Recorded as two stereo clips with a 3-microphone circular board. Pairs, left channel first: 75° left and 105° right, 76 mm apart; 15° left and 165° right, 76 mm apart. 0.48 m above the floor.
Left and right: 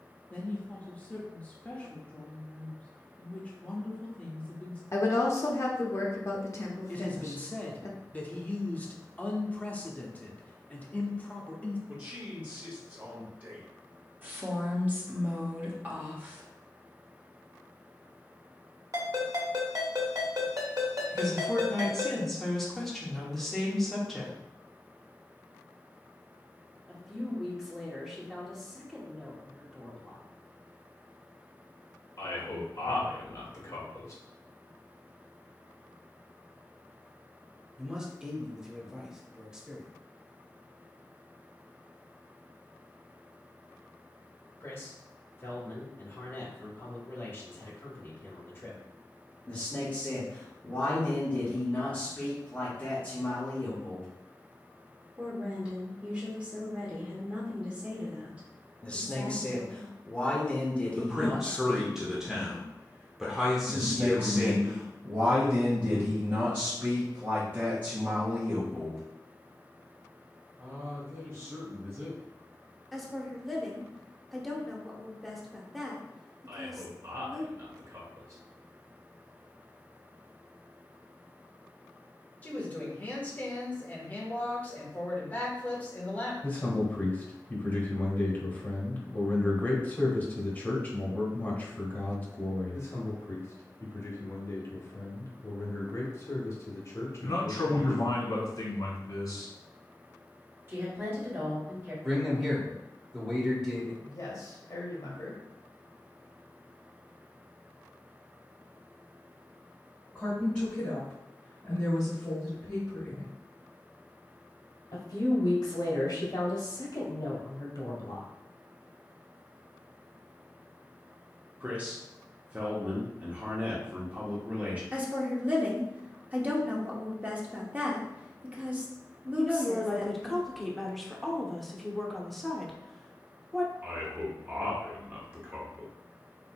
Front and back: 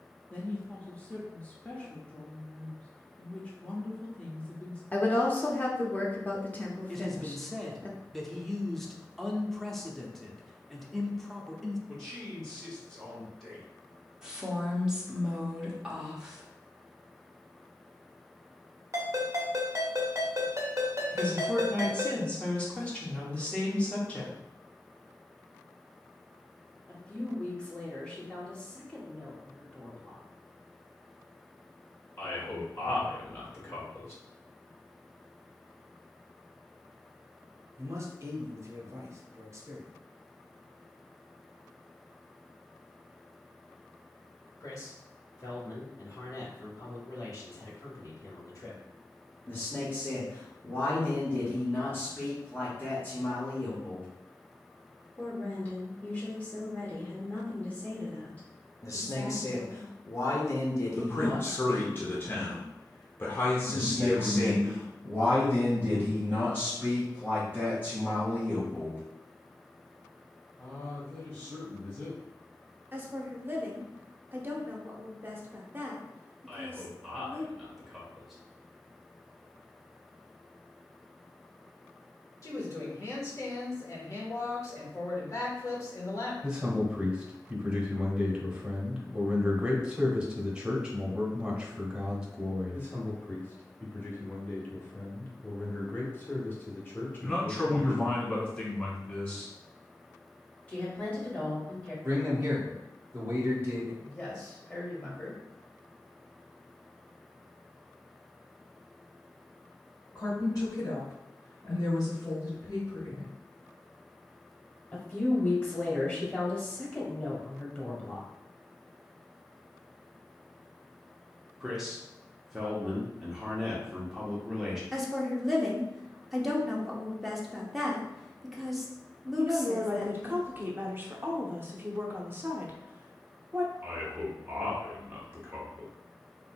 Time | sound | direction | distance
0.3 | a woman speaking | 45° left | 0.8 m
4.9 | a woman speaking | 65° left | 0.8 m
6.9 | a man speaking | 95° left | 0.7 m
11.9 | a man speaking | 60° right | 1.6 m
14.2 | a woman speaking | 95° right | 1.0 m
18.9 | a ringtone | 130° right | 0.9 m
21.1 | a woman speaking | 10° right | 1.1 m
26.9 | a woman speaking | 30° right | 1.2 m
32.2 | a man speaking | 55° left | 2 m
37.8 | a man speaking | straight behind | 0.9 m
44.6 | a man speaking | 25° left | 1.7 m
49.5 | a man speaking | 25° left | 1.4 m
55.2 | a woman speaking | 40° right | 1.0 m
58.8 | a man speaking | 5° left | 1.1 m
61.0 | a man speaking | 25° right | 0.9 m
63.7 | a man speaking | 45° right | 1.5 m
70.6 | a man speaking | 65° right | 2.0 m
72.9 | a woman speaking | 165° left | 0.8 m
76.5 | a man speaking | 75° right | 1.7 m
82.4 | a woman speaking | 15° left | 1.5 m
86.4 | a man speaking | 120° left | 1.0 m
92.7 | a man speaking | 60° left | 1.4 m
97.2 | a man speaking | 80° left | 1.9 m
100.7 | a woman speaking | 50° right | 1.9 m
102.0 | a man speaking | 170° right | 1.0 m
104.0 | a man speaking | 70° left | 2.0 m
110.2 | a woman speaking | straight ahead | 2 m
114.9 | a woman speaking | 75° left | 1.6 m
121.6 | a man speaking | 85° right | 0.9 m
124.9 | a woman speaking | 80° right | 0.8 m
129.4 | a woman speaking | 165° left | 0.8 m
133.8 | a man speaking | 130° right | 1.4 m